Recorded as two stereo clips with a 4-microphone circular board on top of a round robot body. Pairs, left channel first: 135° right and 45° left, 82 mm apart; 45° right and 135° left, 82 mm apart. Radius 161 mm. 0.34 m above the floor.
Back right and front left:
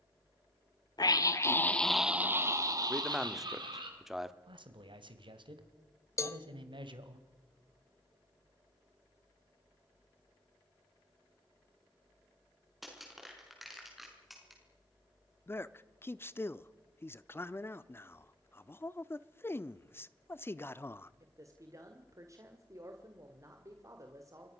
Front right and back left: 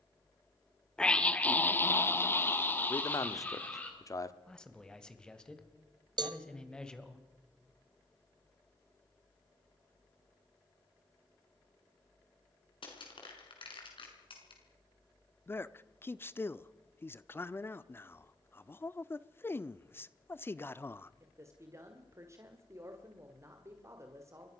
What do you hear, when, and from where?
1.0 s a scream: 120° right, 1.8 m; by 3.9 s 25° left, 3 m
2.9 s a man speaking: 40° right, 1.6 m
4.5 s a man speaking: 35° left, 2.5 m
6.2 s a cowbell: 170° left, 0.8 m
12.8 s crushing: 40° right, 6 m
15.5 s a man speaking: 90° right, 1.0 m
21.2 s a man speaking: 90° left, 2 m